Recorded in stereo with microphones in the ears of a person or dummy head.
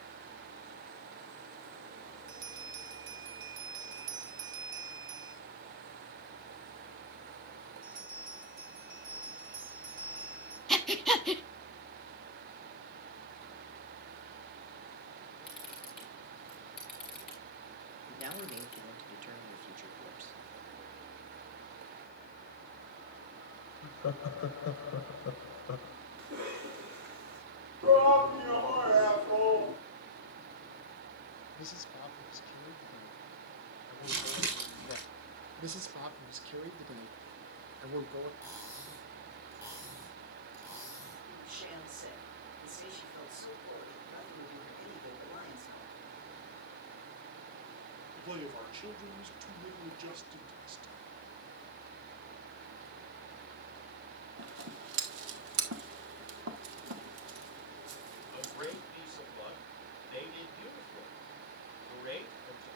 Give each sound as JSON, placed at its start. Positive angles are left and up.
{"t": 2.3, "sound": "a bell", "side_deg": -60, "distance_m": 0.6}
{"t": 7.8, "sound": "a bell", "side_deg": -20, "distance_m": 7.0}
{"t": 10.7, "sound": "breathing", "side_deg": 5, "distance_m": 1.1}
{"t": 15.5, "sound": "a camera shutter", "side_deg": -10, "distance_m": 3.5}
{"t": 18.1, "sound": "a man speaking", "side_deg": -40, "distance_m": 1.7}
{"t": 23.8, "sound": "laughter", "side_deg": 60, "distance_m": 0.7}
{"t": 26.2, "sound": "a cough", "side_deg": -70, "distance_m": 3.5}
{"t": 27.8, "sound": "a shout", "side_deg": -80, "distance_m": 2.5}
{"t": 31.6, "sound": "a man speaking", "side_deg": 80, "distance_m": 0.8}
{"t": 34.0, "sound": "crumpling", "side_deg": -60, "distance_m": 6.0}
{"t": 35.6, "sound": "a man speaking", "side_deg": -65, "distance_m": 0.9}
{"t": 38.4, "sound": "cutlery clinking", "side_deg": -25, "distance_m": 2.5}
{"t": 41.3, "sound": "a man speaking", "side_deg": -80, "distance_m": 6.5}
{"t": 48.2, "sound": "a man speaking", "side_deg": -25, "distance_m": 2.5}
{"t": 54.4, "sound": "scissors", "side_deg": -65, "distance_m": 1.4}
{"t": 58.3, "sound": "a man speaking", "side_deg": -80, "distance_m": 7.0}